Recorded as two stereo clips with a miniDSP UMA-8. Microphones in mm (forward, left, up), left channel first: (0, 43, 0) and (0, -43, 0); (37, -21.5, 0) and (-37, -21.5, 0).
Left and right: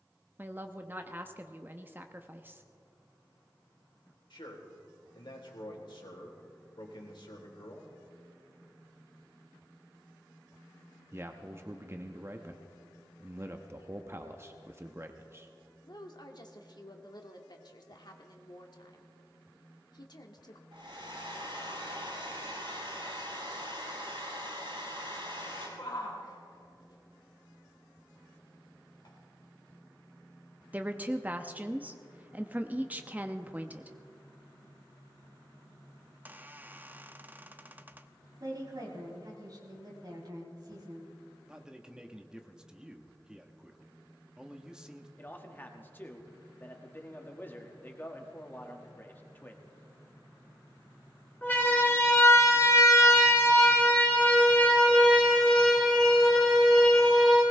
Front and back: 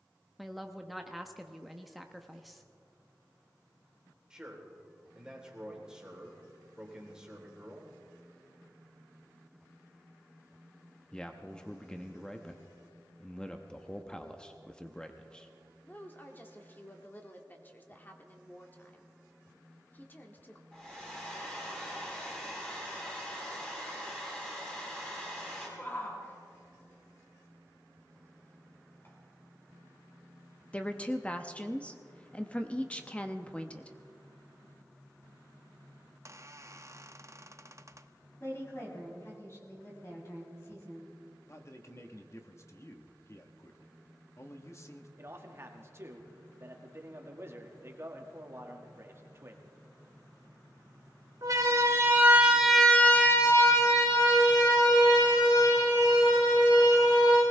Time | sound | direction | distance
0.4 | a woman speaking | 90° right | 0.7 m
4.3 | a man speaking | 100° left | 3 m
11.1 | a man speaking | 70° right | 0.7 m
15.8 | a woman speaking | 60° left | 1.4 m
20.7 | a hair dryer | 75° right | 5.5 m
25.8 | a shout | 60° left | 2 m
30.7 | a woman speaking | 50° right | 0.6 m
36.1 | a squeak | 150° right | 0.6 m
38.4 | a woman speaking | 50° right | 3.5 m
41.5 | a man speaking | 15° right | 1.0 m
45.2 | a man speaking | 145° left | 1.4 m
51.4 | a siren | 155° left | 2.5 m